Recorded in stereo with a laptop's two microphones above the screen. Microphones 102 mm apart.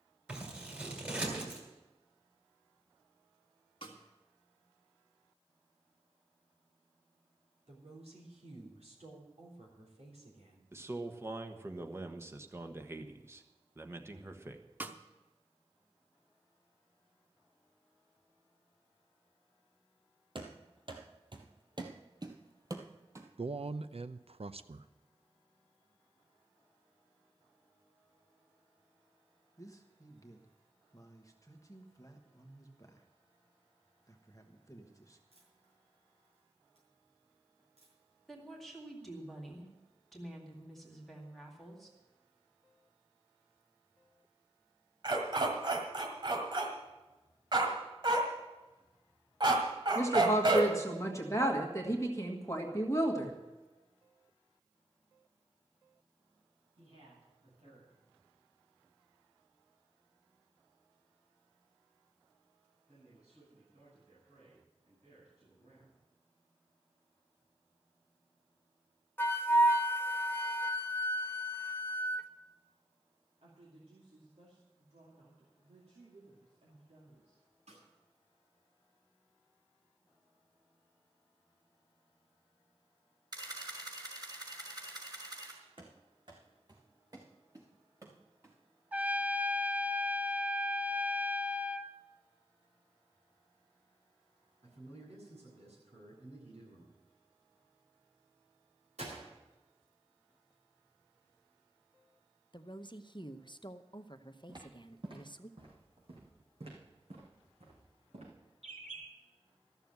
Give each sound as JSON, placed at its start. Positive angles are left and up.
{"t": 0.3, "sound": "scissors", "side_deg": -15, "distance_m": 2.5}
{"t": 3.8, "sound": "a snare drum", "side_deg": 50, "distance_m": 1.8}
{"t": 7.7, "sound": "a woman speaking", "side_deg": -75, "distance_m": 3.5}
{"t": 10.7, "sound": "a man speaking", "side_deg": -25, "distance_m": 1.3}
{"t": 14.8, "sound": "a snare drum", "side_deg": -20, "distance_m": 0.7}
{"t": 20.4, "sound": "running footsteps", "side_deg": -50, "distance_m": 1.7}
{"t": 23.4, "sound": "a man speaking", "side_deg": -65, "distance_m": 0.6}
{"t": 29.6, "sound": "a man speaking", "side_deg": 30, "distance_m": 1.2}
{"t": 35.3, "sound": "a camera shutter", "side_deg": -75, "distance_m": 6.0}
{"t": 38.3, "sound": "a woman speaking", "side_deg": 0, "distance_m": 2.0}
{"t": 45.0, "sound": "a dog barking", "side_deg": -45, "distance_m": 1.8}
{"t": 50.0, "sound": "a woman speaking", "side_deg": 30, "distance_m": 1.6}
{"t": 56.8, "sound": "a man speaking", "side_deg": -70, "distance_m": 8.0}
{"t": 62.9, "sound": "a man speaking", "side_deg": -85, "distance_m": 8.0}
{"t": 69.2, "sound": "a flute", "side_deg": 20, "distance_m": 0.9}
{"t": 73.4, "sound": "a woman speaking", "side_deg": -75, "distance_m": 2.5}
{"t": 77.7, "sound": "a snare drum", "side_deg": -85, "distance_m": 7.0}
{"t": 83.3, "sound": "a camera shutter", "side_deg": -40, "distance_m": 4.5}
{"t": 85.8, "sound": "running footsteps", "side_deg": -50, "distance_m": 3.0}
{"t": 88.9, "sound": "a trumpet", "side_deg": -15, "distance_m": 0.6}
{"t": 94.6, "sound": "a man speaking", "side_deg": -90, "distance_m": 7.5}
{"t": 99.0, "sound": "a gunshot", "side_deg": -80, "distance_m": 4.0}
{"t": 102.5, "sound": "a woman speaking", "side_deg": 45, "distance_m": 0.8}
{"t": 104.5, "sound": "footsteps", "side_deg": -40, "distance_m": 3.0}
{"t": 108.6, "sound": "a bird", "side_deg": -5, "distance_m": 2.5}